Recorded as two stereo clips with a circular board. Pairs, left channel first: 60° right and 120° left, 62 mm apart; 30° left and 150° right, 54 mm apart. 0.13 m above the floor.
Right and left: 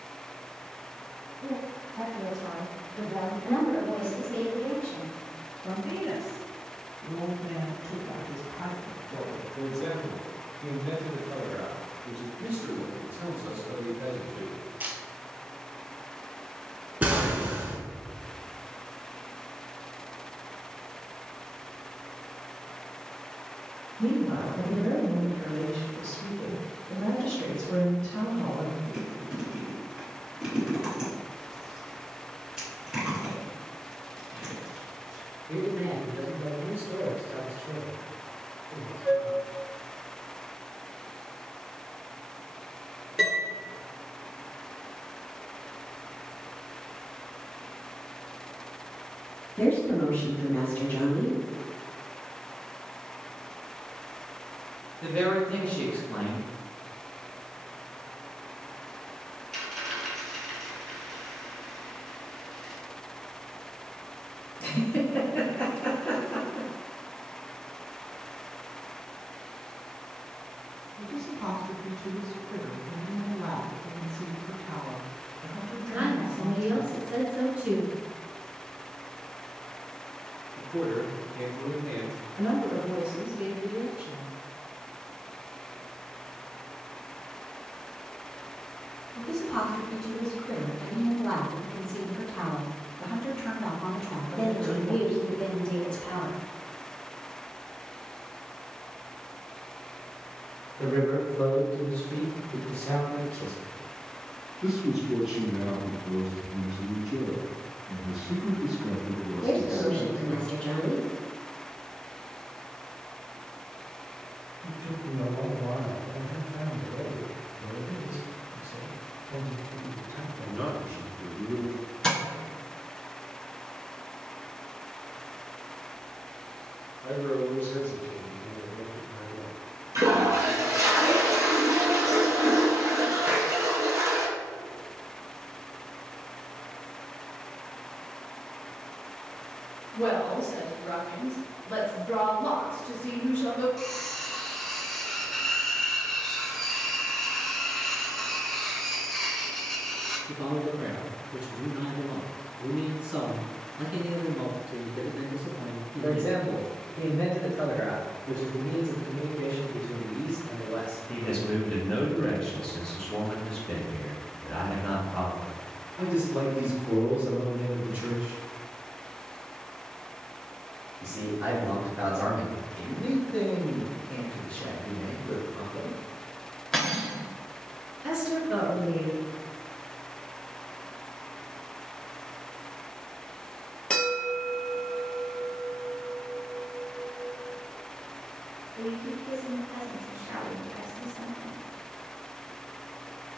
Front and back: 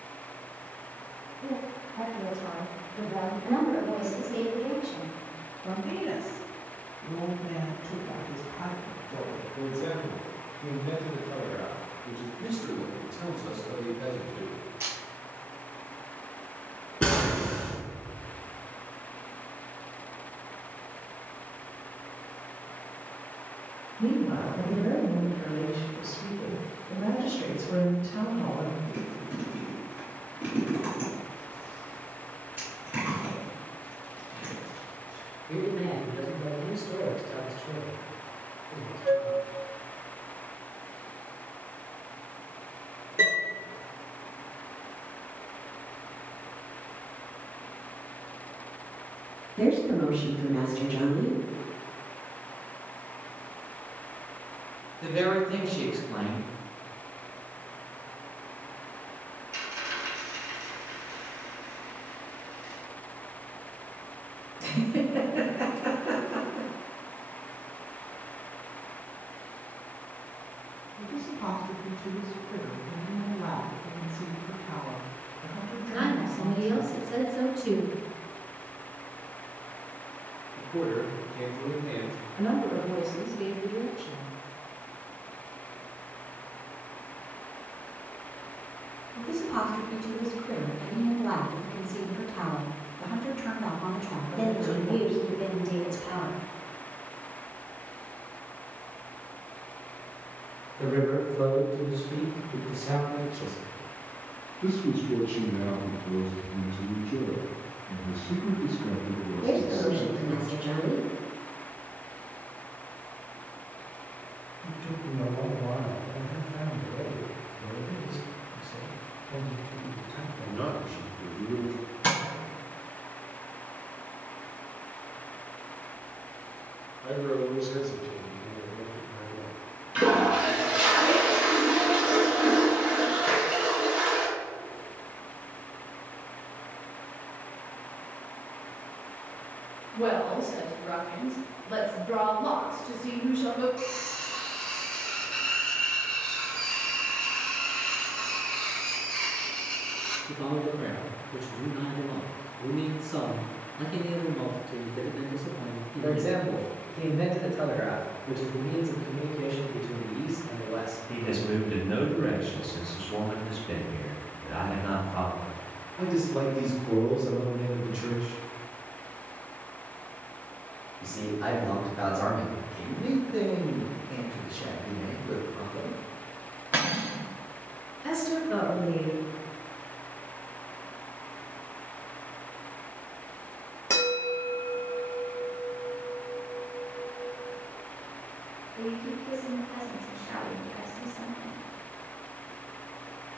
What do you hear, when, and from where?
1.4 s a woman speaking: straight behind, 1.5 m; by 3.4 s 60° right, 1.3 m
3.5 s a woman speaking: 105° right, 1.8 m
5.6 s a woman speaking: 45° left, 1.6 m
9.6 s a man speaking: 30° left, 1.7 m
12.4 s a man speaking: 150° left, 1.9 m
14.8 s a camera shutter: straight behind, 0.5 m
17.0 s an explosion: 80° left, 0.7 m
24.0 s a woman speaking: 5° left, 1.5 m
28.9 s chewing: 170° right, 1.9 m
35.5 s a man speaking: 120° left, 2.0 m
39.0 s a flute: 175° left, 0.8 m
43.2 s a piano: 155° right, 1.5 m
49.6 s a woman speaking: 105° right, 1.9 m
55.0 s a woman speaking: 35° right, 1.1 m
59.5 s a dropped coin: 140° right, 1.3 m
64.6 s a giggle: 115° right, 1.3 m
71.0 s a woman speaking: 20° left, 1.3 m
75.9 s a woman speaking: 140° left, 1.1 m
80.6 s a man speaking: 15° left, 1.1 m
82.4 s a woman speaking: 145° left, 1.1 m
89.2 s a woman speaking: 10° right, 1.5 m
94.4 s a woman speaking: 20° right, 1.1 m
100.8 s a man speaking: 100° right, 1.5 m
104.6 s a man speaking: 45° left, 1.8 m
109.4 s a woman speaking: 115° right, 1.3 m
114.6 s a man speaking: 145° left, 1.8 m
120.5 s a man speaking: 120° left, 1.0 m
122.0 s tapping: 10° left, 1.4 m
127.0 s a man speaking: 70° right, 1.3 m
129.9 s a toilet flushing: 150° left, 1.0 m
133.3 s a clap: 80° left, 1.0 m
139.9 s a woman speaking: 10° right, 1.4 m
143.8 s cutlery clinking: 15° left, 0.6 m
150.3 s a man speaking: 155° left, 1.1 m
156.0 s a man speaking: 80° right, 1.3 m
161.1 s a man speaking: 10° right, 1.4 m
166.0 s a man speaking: 155° left, 2.0 m
171.0 s a man speaking: 85° left, 1.3 m
172.7 s a man speaking: 110° right, 1.2 m
176.7 s cutlery clinking: 140° right, 0.8 m
178.0 s a woman speaking: 80° left, 1.7 m
183.9 s a bell: 15° left, 1.0 m
188.8 s a woman speaking: 160° left, 1.6 m